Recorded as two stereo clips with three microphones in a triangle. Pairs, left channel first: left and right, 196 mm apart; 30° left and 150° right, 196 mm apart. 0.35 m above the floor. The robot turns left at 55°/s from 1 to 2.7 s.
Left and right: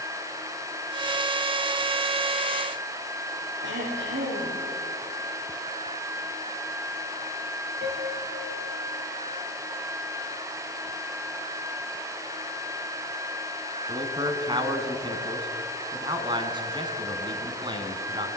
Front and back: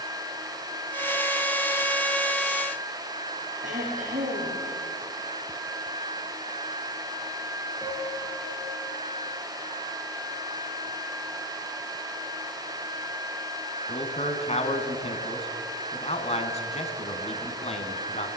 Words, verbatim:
Will curve towers and pinnacles with outlines suggestive of leaping flames, not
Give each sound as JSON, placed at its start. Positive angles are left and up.
{"t": 3.6, "sound": "throat clearing", "azimuth_deg": -100, "distance_m": 8.5}
{"t": 7.8, "sound": "a piano", "azimuth_deg": -75, "distance_m": 5.5}
{"t": 13.9, "sound": "a man speaking", "azimuth_deg": -25, "distance_m": 3.5}